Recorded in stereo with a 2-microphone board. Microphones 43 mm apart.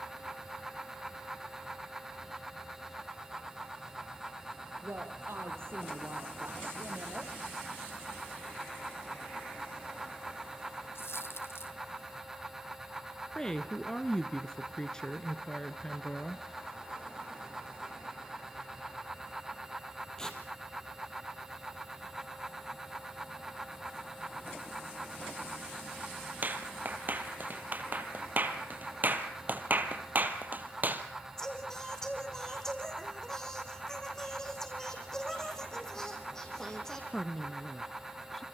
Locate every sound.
4.8 s a woman speaking: 55° right (ahead or behind), 3.5 m; by 7.3 s 50° right (ahead or behind), 4.5 m
10.9 s a dropped coin: 70° left (ahead or behind), 1.3 m
13.3 s a woman speaking: 15° left (ahead or behind), 1.3 m
20.2 s tearing paper: 15° left (ahead or behind), 4 m
26.4 s a clap: 40° right (ahead or behind), 2 m
31.4 s singing: 10° left (ahead or behind), 5 m
37.1 s a woman speaking: 10° left (ahead or behind), 1.3 m